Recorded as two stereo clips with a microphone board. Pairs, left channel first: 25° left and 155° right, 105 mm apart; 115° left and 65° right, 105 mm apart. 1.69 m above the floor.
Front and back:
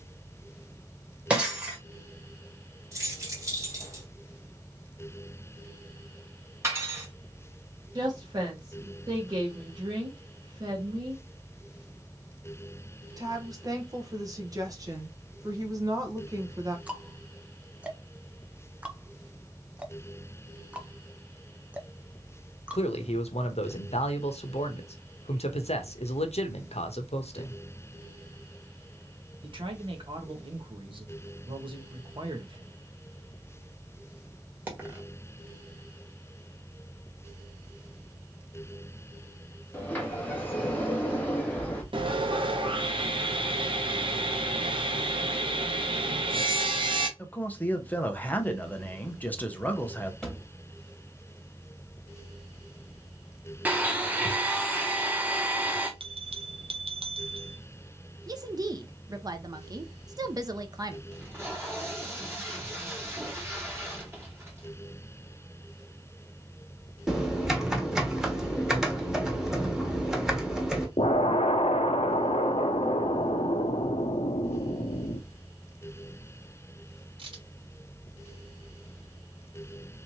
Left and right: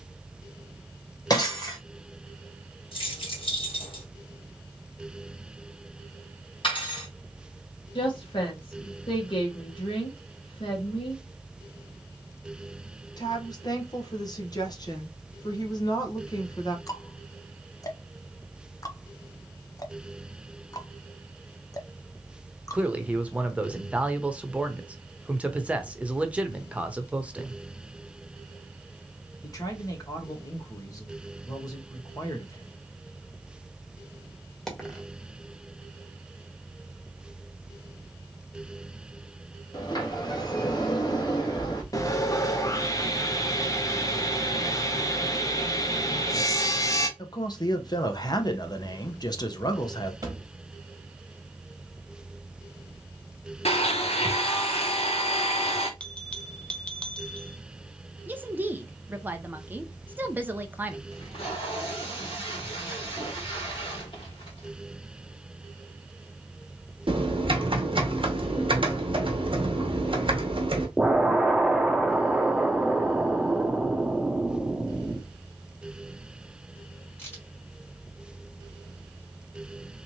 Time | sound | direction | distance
1.3 | breaking glass | 130° left | 1.7 m
2.9 | keys jangling | 140° left | 2 m
6.6 | cutlery clinking | 140° left | 1.9 m
8.0 | a woman speaking | 150° left | 1.7 m
13.2 | a woman speaking | 155° left | 1.0 m
16.9 | ticking | 135° left | 0.7 m
22.7 | a man speaking | 10° left | 0.8 m
29.4 | a man speaking | 165° left | 1.3 m
34.7 | a dropped coin | 165° right | 1.4 m
39.7 | a sliding door | 90° left | 1.2 m
41.9 | sawing | 170° left | 0.8 m
47.2 | a man speaking | 90° left | 0.8 m
50.2 | a thud | 60° right | 1.4 m
53.6 | a blender | 125° left | 0.9 m
56.0 | a bell | 170° right | 0.7 m
58.3 | a woman speaking | 130° right | 0.6 m
61.1 | tape being pulled | 135° left | 2 m
67.1 | typing on a keyboard | 75° right | 1.0 m
71.0 | an explosion | 15° left | 0.6 m
77.2 | a crack | straight behind | 2 m